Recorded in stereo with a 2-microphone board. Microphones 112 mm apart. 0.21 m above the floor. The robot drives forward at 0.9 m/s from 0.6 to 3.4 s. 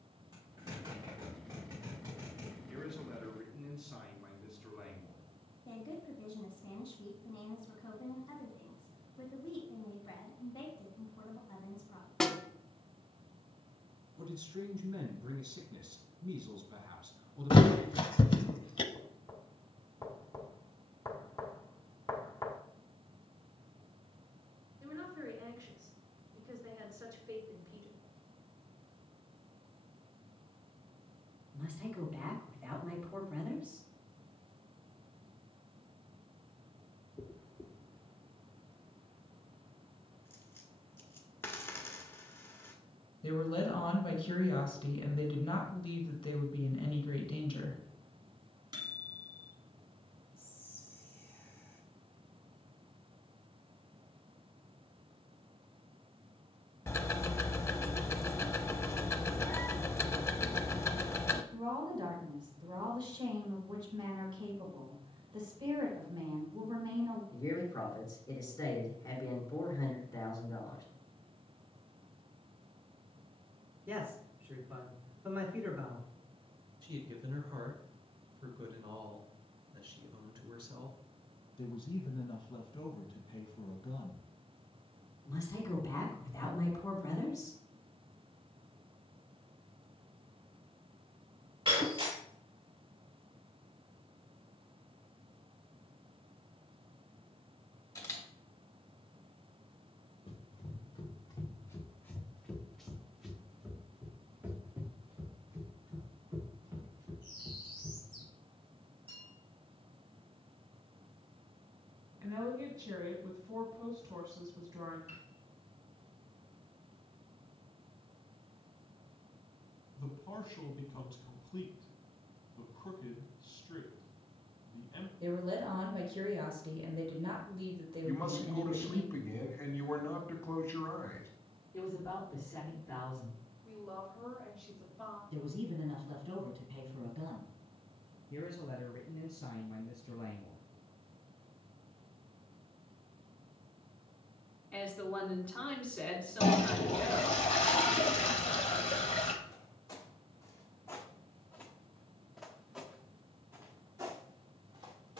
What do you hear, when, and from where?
0.3 s a zipper: 40° right (ahead or behind), 4.5 m; by 2.6 s 30° right (ahead or behind), 6 m
2.7 s a man speaking: 10° right (ahead or behind), 1.4 m; by 5.2 s 5° right (ahead or behind), 1.9 m
5.7 s a woman speaking: 45° left (ahead or behind), 2.5 m
12.2 s a snare drum: 5° left (ahead or behind), 0.6 m
14.2 s a man speaking: 45° right (ahead or behind), 1.7 m
17.5 s a thud: 50° left (ahead or behind), 0.5 m
18.9 s knocking: 30° left (ahead or behind), 0.8 m
24.8 s a woman speaking: 35° right (ahead or behind), 2.5 m
31.5 s a woman speaking: 15° right (ahead or behind), 4 m
37.2 s a dropped coin: 20° left (ahead or behind), 1.0 m
43.2 s a woman speaking: 55° left (ahead or behind), 2 m
48.7 s a microwave: 45° right (ahead or behind), 1.3 m
50.4 s whispering: 20° left (ahead or behind), 1.6 m
56.9 s ticking: 25° left (ahead or behind), 0.6 m
61.5 s a woman speaking: 50° right (ahead or behind), 3 m
67.3 s a man speaking: 35° left (ahead or behind), 2.5 m
73.9 s a man speaking: 20° right (ahead or behind), 4 m
76.8 s a man speaking: 50° right (ahead or behind), 1.8 m
81.6 s a man speaking: 50° left (ahead or behind), 2 m
85.2 s a woman speaking: 35° left (ahead or behind), 4 m
91.7 s breaking glass: 50° right (ahead or behind), 4.5 m
98.0 s a camera shutter: 30° left (ahead or behind), 1.8 m
100.3 s running footsteps: 65° left (ahead or behind), 2 m; by 108.2 s 35° right (ahead or behind), 6.5 m
107.2 s a bird: 50° right (ahead or behind), 2.5 m
109.1 s a bell: 55° right (ahead or behind), 4 m
112.2 s a woman speaking: 35° right (ahead or behind), 1.7 m
115.1 s a piano: 90° left, 1.9 m
120.0 s a man speaking: 45° left (ahead or behind), 2 m
125.2 s a woman speaking: 55° right (ahead or behind), 3 m
128.0 s a man speaking: 25° left (ahead or behind), 1.9 m
131.7 s a man speaking: 30° left (ahead or behind), 3.5 m
133.6 s a woman speaking: 5° right (ahead or behind), 4.5 m
135.3 s a man speaking: 65° right (ahead or behind), 2.5 m
138.3 s a man speaking: 40° left (ahead or behind), 1.3 m
144.7 s a woman speaking: 10° left (ahead or behind), 1.8 m
146.4 s a toilet flushing: 85° left, 1.1 m
149.4 s footsteps: 40° left (ahead or behind), 2.5 m; by 155.2 s 50° right (ahead or behind), 2.0 m